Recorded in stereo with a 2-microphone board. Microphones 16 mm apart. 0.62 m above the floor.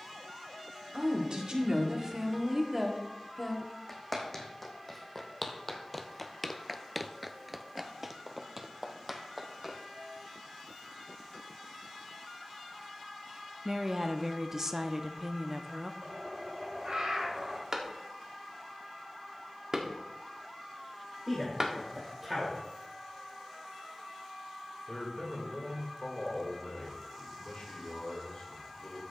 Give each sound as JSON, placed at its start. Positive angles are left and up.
{"t": 0.9, "sound": "a woman speaking", "side_deg": -55, "distance_m": 1.9}
{"t": 3.9, "sound": "footsteps", "side_deg": 10, "distance_m": 2.5}
{"t": 9.9, "sound": "a flute", "side_deg": -70, "distance_m": 4.5}
{"t": 13.7, "sound": "a woman speaking", "side_deg": -25, "distance_m": 0.6}
{"t": 16.0, "sound": "a bird", "side_deg": -70, "distance_m": 2.5}
{"t": 17.7, "sound": "a clap", "side_deg": -35, "distance_m": 1.4}
{"t": 21.3, "sound": "a man speaking", "side_deg": -25, "distance_m": 2.5}
{"t": 24.9, "sound": "a man speaking", "side_deg": 55, "distance_m": 2.5}